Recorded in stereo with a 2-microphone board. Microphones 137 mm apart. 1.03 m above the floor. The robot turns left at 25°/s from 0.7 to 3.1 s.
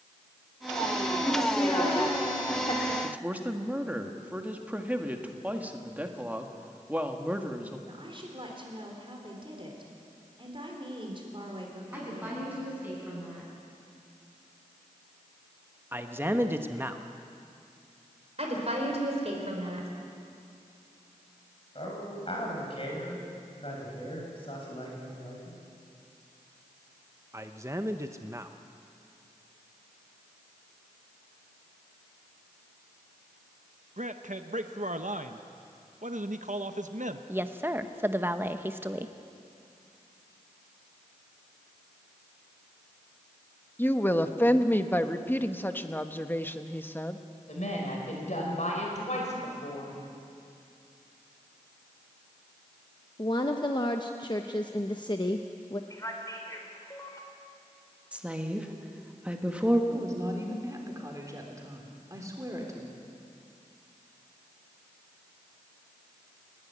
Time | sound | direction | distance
1.2 | a woman speaking | 10° left (ahead or behind) | 3 m
3.0 | a woman speaking | 15° right (ahead or behind) | 1.6 m
7.9 | a woman speaking | 40° right (ahead or behind) | 4 m
11.9 | a woman speaking | 10° right (ahead or behind) | 8 m
15.9 | a man speaking | 15° right (ahead or behind) | 1.0 m
18.4 | a woman speaking | 50° right (ahead or behind) | 5 m
21.8 | a man speaking | 45° left (ahead or behind) | 5 m
27.3 | a man speaking | 20° right (ahead or behind) | 0.8 m
34.0 | a man speaking | 65° right (ahead or behind) | 1.0 m
37.3 | a woman speaking | 15° right (ahead or behind) | 1.0 m
43.8 | a woman speaking | 15° left (ahead or behind) | 1.0 m
47.5 | a woman speaking | 60° left (ahead or behind) | 5 m
53.2 | a woman speaking | 35° left (ahead or behind) | 0.8 m
55.9 | a man speaking | 25° left (ahead or behind) | 4 m
58.1 | a woman speaking | 10° right (ahead or behind) | 2.0 m
59.9 | a woman speaking | 25° right (ahead or behind) | 3.5 m